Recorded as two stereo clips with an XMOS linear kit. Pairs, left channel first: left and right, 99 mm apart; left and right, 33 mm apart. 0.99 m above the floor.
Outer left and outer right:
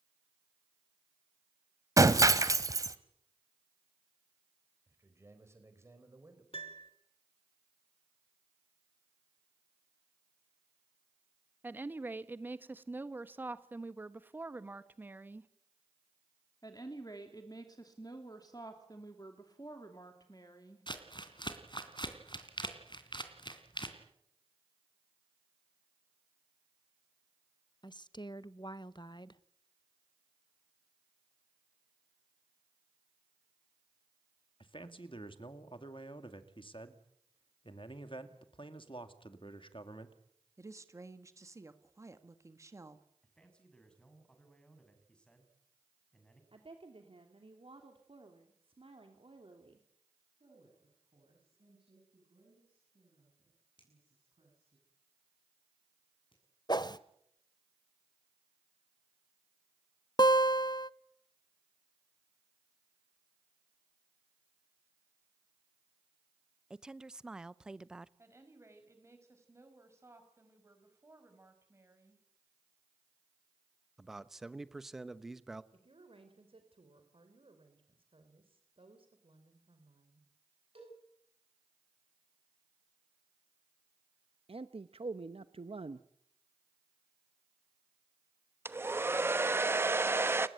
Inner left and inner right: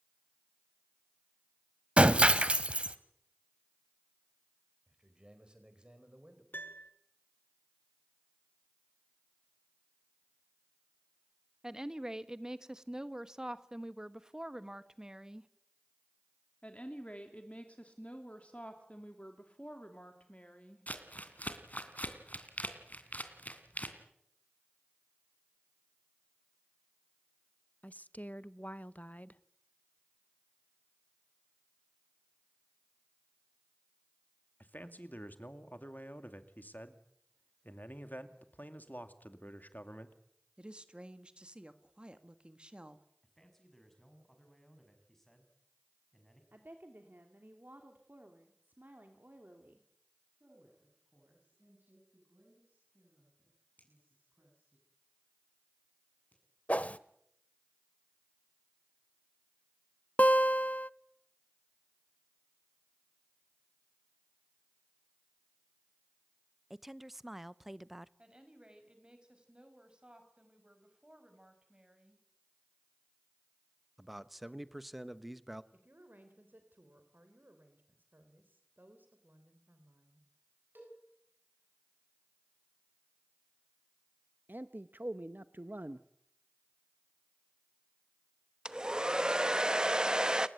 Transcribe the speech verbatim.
Mister Jameson examined the window. At any rate, it makes us no worse off than we were before, remarked Mary. At any rate, it makes us no worse off than we were before, remarked Mary. I stared wild-eyed. I fancy there is no other way out of it, he said. In any event, the plane is lost to the British government. It is strange to see a quiet-looking shell. I fancy there is no other way out of it, he said. In any... I beckoned to him, and he waddled forward, smiling oilily. Go it, of course, and take the greatest care of it, Missus Presty. A tender smile played about. At any rate, it makes us no worse off than we were before, remarked Mary. About seventy percent of these bal- If your arrangements at Tours are your arrangements, Fergus, those of London are mine. Auntie told me not to run.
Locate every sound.
2.0 s breaking glass: 35° right (ahead or behind), 1.4 m
4.9 s a man speaking: 25° right (ahead or behind), 5 m
6.5 s a piano: 65° left (ahead or behind), 2.5 m
11.6 s a woman speaking: 20° right (ahead or behind), 1.3 m
16.6 s a woman speaking: 40° left (ahead or behind), 2.5 m
20.9 s crumpling: 50° left (ahead or behind), 2.5 m
27.8 s a woman speaking: 50° left (ahead or behind), 0.8 m
34.6 s a man speaking: 60° left (ahead or behind), 2.5 m
40.6 s a woman speaking: 30° right (ahead or behind), 1.7 m
43.2 s a man speaking: 10° left (ahead or behind), 6.5 m
46.5 s a woman speaking: 70° right (ahead or behind), 3 m
50.4 s a woman speaking: 75° right (ahead or behind), 9.5 m
53.8 s a finger snap: 55° left (ahead or behind), 8 m
56.7 s a whoosh: 45° left (ahead or behind), 0.9 m
60.2 s a guitar: 45° left (ahead or behind), 0.6 m
66.7 s a woman speaking: 10° right (ahead or behind), 0.7 m
68.2 s a woman speaking: 30° right (ahead or behind), 6 m
74.0 s a man speaking: 5° right (ahead or behind), 0.9 m
75.7 s a woman speaking: 70° right (ahead or behind), 3.5 m
80.8 s a cowbell: 70° right (ahead or behind), 8.5 m
84.5 s a man speaking: 75° right (ahead or behind), 0.8 m
88.7 s a hair dryer: 25° right (ahead or behind), 0.9 m